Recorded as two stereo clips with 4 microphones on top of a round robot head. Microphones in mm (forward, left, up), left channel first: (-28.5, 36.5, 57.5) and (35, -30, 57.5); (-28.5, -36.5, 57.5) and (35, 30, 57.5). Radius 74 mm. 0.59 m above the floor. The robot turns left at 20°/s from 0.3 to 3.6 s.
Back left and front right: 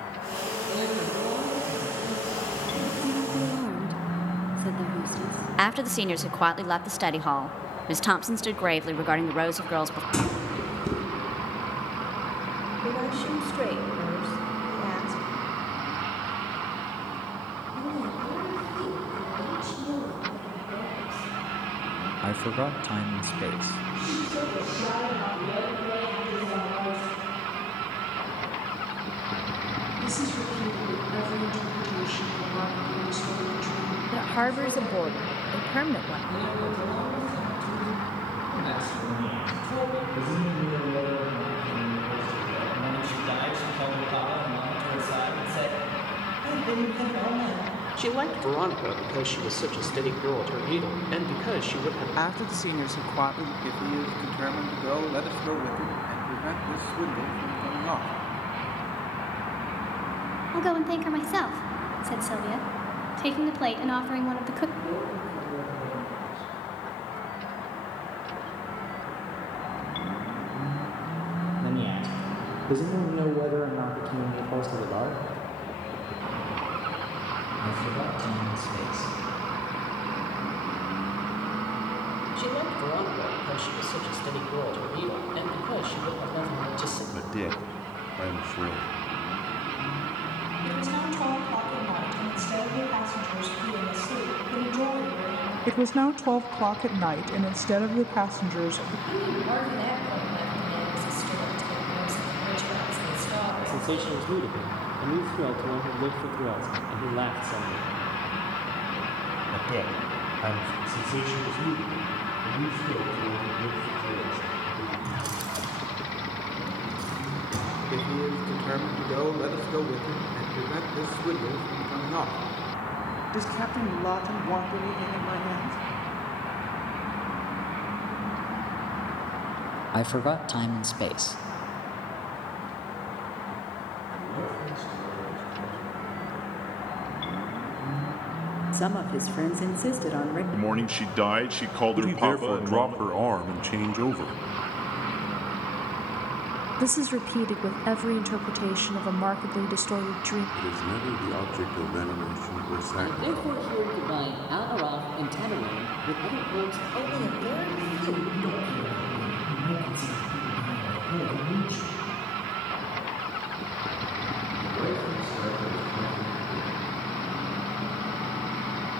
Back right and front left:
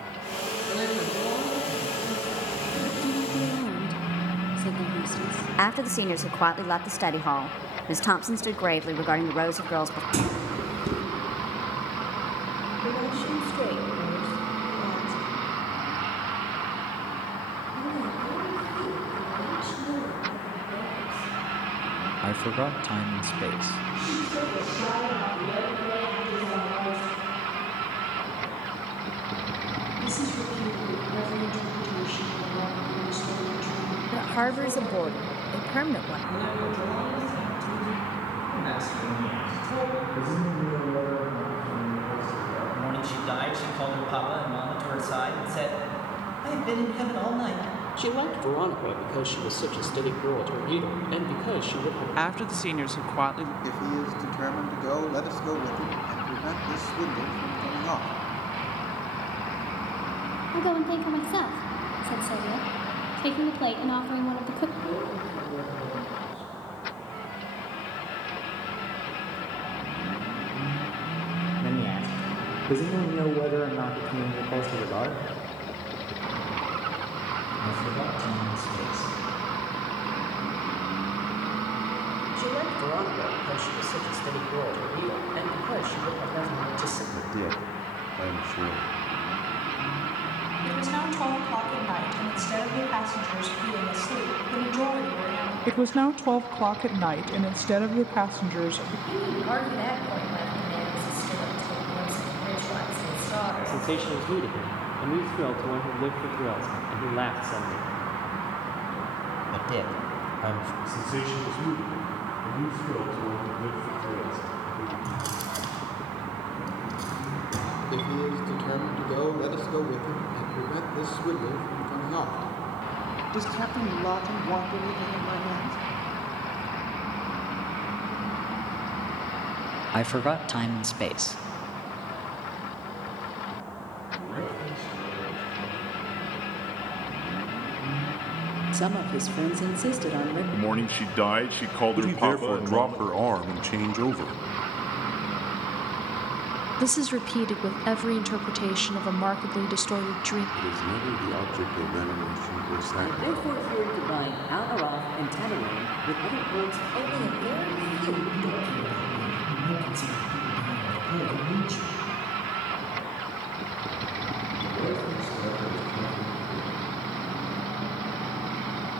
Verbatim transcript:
After the seniors had quietly left the study hall, Miss Thompson stood gravely regarding the rows of girls before. Shoot straight, Rose. Relax. I forgot time and space. This is what people every interpretation of our in this country. It harbors a border, a permanent one. And when she died, she called her papa and mom to her side and said, I've been kept all night. She liked Veronica because she was such a steady girl at her heel, and because she would have... After the seniors had quietly... If he is determined to go, let us go with him and prevent this swindle from coming off. I'll go and thank her myself, said Sylvia, taking the plate and offering one of the cook... Then he asked, does anyone know whether or not the community calls to the daughter? I forgot time and space. She liked Veronica because she was such a steady girl to read, and because she would have never wanted to sit. But dear, I'm afraid. It was now twelve o'clock at night, and instead of the passengers being asleep, the majority were in. It was now twelve o'clock at night, and instead of the passengers... Hardly that point left, the man was still to take notice of the bridge lights and the stars. Sensations greeted him. A new thrill to one who lived for thrills, and he laughed suddenly. But Dick, um, sensation was new. A new thrill to one who lived for thrills. If he is determined to go, let us go with him and prevent this swindle from coming off. Does Captain Lawton want anything in my hands? I forgot time and space. Some of his friends insisted on Rick. The morning she died, she called her papa therefore and drop her arm and change over. This is repeated with every interpretation of a markedly distorted dream. It is never the object of veneration or sacrifice. Therefore, here to combine Al-Araf and Tanarim with other poems, only a very few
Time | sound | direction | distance
0.7 | a man speaking | 35° right | 9.5 m
3.0 | a woman speaking | 105° right | 1.3 m
5.6 | a woman speaking | 130° right | 0.6 m
10.1 | breathing | 50° left | 2.5 m
12.8 | a woman speaking | 135° right | 3 m
17.7 | a woman speaking | 105° right | 7.5 m
22.2 | a man speaking | 5° right | 0.7 m
23.9 | a woman speaking | 50° right | 7 m
30.0 | a woman speaking | 140° right | 6 m
34.1 | a woman speaking | 170° right | 0.6 m
36.3 | a man speaking | 100° left | 6 m
39.0 | a man speaking | 60° right | 7.5 m
42.7 | a man speaking | 45° right | 3.5 m
48.0 | a woman speaking | 145° right | 2.0 m
52.2 | a woman speaking | 150° left | 0.7 m
53.6 | a man speaking | 110° right | 1.5 m
60.5 | a woman speaking | 135° right | 1.7 m
64.8 | a man speaking | 110° right | 8.5 m
71.6 | a man speaking | 75° right | 1.6 m
77.6 | a man speaking | 140° right | 7 m
82.4 | a woman speaking | 110° left | 3.5 m
87.1 | a man speaking | 50° left | 1.5 m
90.7 | a woman speaking | 40° right | 4.5 m
95.7 | a woman speaking | 10° right | 0.6 m
99.1 | a woman speaking | 65° right | 4 m
103.6 | a man speaking | 55° right | 1.3 m
109.5 | a man speaking | 25° left | 3 m
110.8 | a man speaking | 135° left | 7 m
115.0 | a drawer | straight ahead | 4 m
117.9 | a man speaking | 115° right | 1.6 m
123.3 | a woman speaking | 175° right | 1.3 m
129.9 | a man speaking | 145° left | 0.9 m
134.1 | a man speaking | 145° left | 9.5 m
138.7 | a woman speaking | 70° left | 1.6 m
140.5 | a man speaking | 100° right | 1.0 m
142.0 | a man speaking | 5° left | 0.8 m
146.8 | a woman speaking | 55° right | 0.6 m
150.6 | a man speaking | 80° left | 1.9 m
153.0 | a man speaking | 75° right | 1.9 m
156.9 | a woman speaking | 85° left | 3.5 m
158.3 | a man speaking | 60° left | 6 m
164.6 | a man speaking | 120° right | 5.5 m